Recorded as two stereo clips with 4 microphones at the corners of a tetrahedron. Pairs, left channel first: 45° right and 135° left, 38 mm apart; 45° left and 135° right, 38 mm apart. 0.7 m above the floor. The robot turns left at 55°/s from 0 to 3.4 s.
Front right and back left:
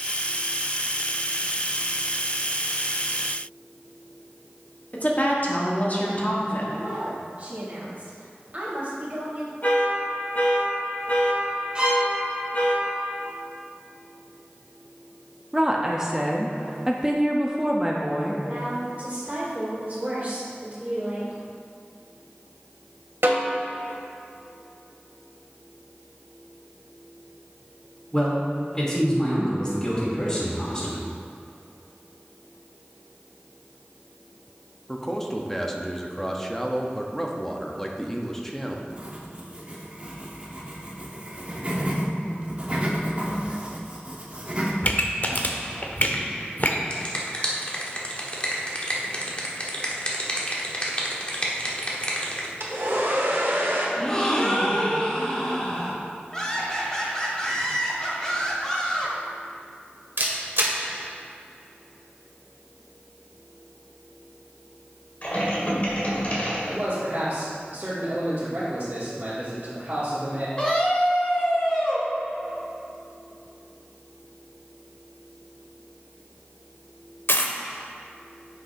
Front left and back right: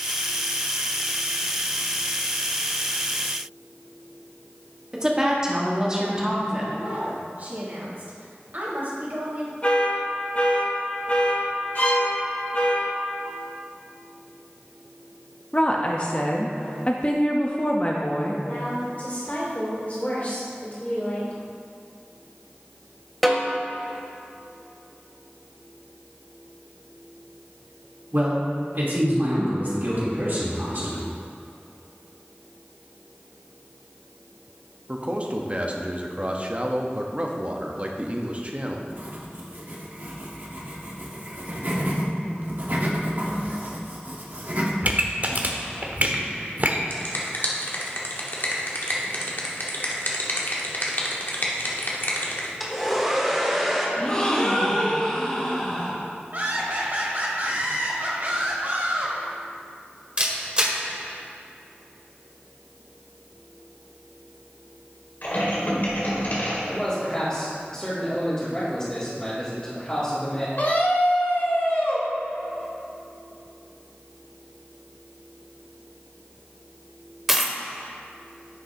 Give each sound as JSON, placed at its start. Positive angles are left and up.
{"t": 4.9, "sound": "a woman speaking", "azimuth_deg": -70, "distance_m": 1.2}
{"t": 6.8, "sound": "a woman speaking", "azimuth_deg": -175, "distance_m": 2.5}
{"t": 9.6, "sound": "an alarm", "azimuth_deg": -15, "distance_m": 1.2}
{"t": 11.8, "sound": "a violin", "azimuth_deg": 70, "distance_m": 1.7}
{"t": 15.5, "sound": "a woman speaking", "azimuth_deg": 70, "distance_m": 0.7}
{"t": 18.4, "sound": "a woman speaking", "azimuth_deg": 90, "distance_m": 2.5}
{"t": 23.2, "sound": "a snare drum", "azimuth_deg": 130, "distance_m": 1.6}
{"t": 28.1, "sound": "a man speaking", "azimuth_deg": -115, "distance_m": 2.5}
{"t": 34.9, "sound": "a man speaking", "azimuth_deg": -120, "distance_m": 0.8}
{"t": 38.9, "sound": "writing", "azimuth_deg": -170, "distance_m": 1.2}
{"t": 44.8, "sound": "a pop", "azimuth_deg": -90, "distance_m": 0.7}
{"t": 46.9, "sound": "a finger snap", "azimuth_deg": 10, "distance_m": 1.2}
{"t": 52.6, "sound": "a hair dryer", "azimuth_deg": 135, "distance_m": 1.4}
{"t": 54.0, "sound": "a gasp", "azimuth_deg": -5, "distance_m": 1.0}
{"t": 56.3, "sound": "laughter", "azimuth_deg": -115, "distance_m": 1.9}
{"t": 60.2, "sound": "a camera shutter", "azimuth_deg": 160, "distance_m": 1.6}
{"t": 65.2, "sound": "typing on a keyboard", "azimuth_deg": 5, "distance_m": 2.0}
{"t": 66.7, "sound": "a man speaking", "azimuth_deg": 110, "distance_m": 2.0}
{"t": 70.6, "sound": "a scream", "azimuth_deg": 20, "distance_m": 2.0}
{"t": 77.3, "sound": "a dropped coin", "azimuth_deg": -55, "distance_m": 0.7}